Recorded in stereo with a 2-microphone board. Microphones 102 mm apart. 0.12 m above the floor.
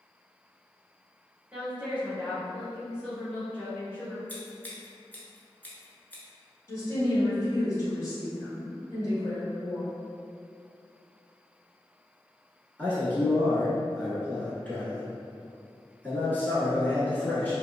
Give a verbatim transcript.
Downstairs, no doubt, lifting silver milk jug and sugar. Justinian refused to receive them and declared war. I think you are, I replied dryly, and I'm sorry I had to thrash you.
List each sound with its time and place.
1.5 s a woman speaking: 15° right (ahead or behind), 1.6 m; by 4.2 s 20° left (ahead or behind), 1.4 m
4.3 s scissors: 15° left (ahead or behind), 0.7 m
6.7 s a woman speaking: 30° left (ahead or behind), 1.6 m
12.8 s a man speaking: 15° left (ahead or behind), 1.1 m